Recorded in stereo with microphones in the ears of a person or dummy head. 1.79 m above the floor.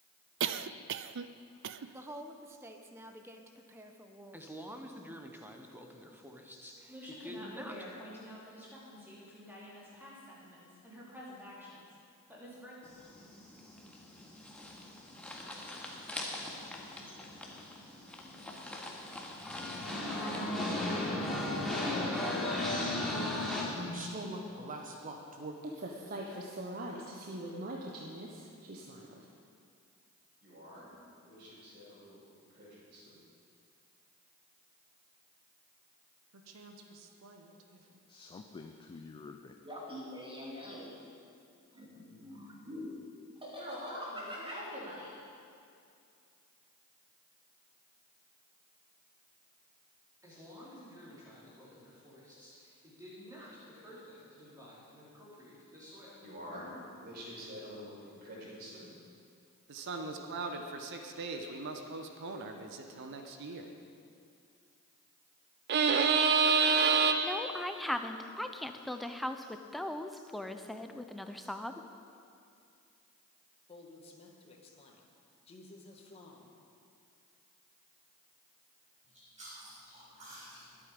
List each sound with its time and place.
0.4 s a cough: 65° right (ahead or behind), 0.5 m
1.9 s a woman speaking: 10° right (ahead or behind), 0.9 m
4.3 s a man speaking: 10° right (ahead or behind), 0.9 m
6.9 s a woman speaking: 10° right (ahead or behind), 3.5 m
12.8 s crumpling: 10° left (ahead or behind), 1.7 m
19.4 s singing: 5° left (ahead or behind), 2.5 m
23.7 s a man speaking: 40° right (ahead or behind), 1.5 m
25.6 s a woman speaking: 50° right (ahead or behind), 1.2 m
30.4 s a man speaking: 45° right (ahead or behind), 6 m
36.3 s a woman speaking: 80° right, 1.3 m
38.1 s a man speaking: 30° left (ahead or behind), 0.6 m
39.6 s laughter: 25° right (ahead or behind), 2.5 m
43.6 s a woman speaking: 40° right (ahead or behind), 4 m
50.2 s a man speaking: 15° right (ahead or behind), 5 m
56.2 s a man speaking: 50° right (ahead or behind), 6 m
59.7 s a man speaking: 60° right (ahead or behind), 1.0 m
65.7 s a violin: 50° right (ahead or behind), 0.5 m
67.2 s a woman speaking: centre (ahead or behind), 0.6 m
73.7 s a woman speaking: 30° left (ahead or behind), 2 m
79.0 s chewing: 35° right (ahead or behind), 6 m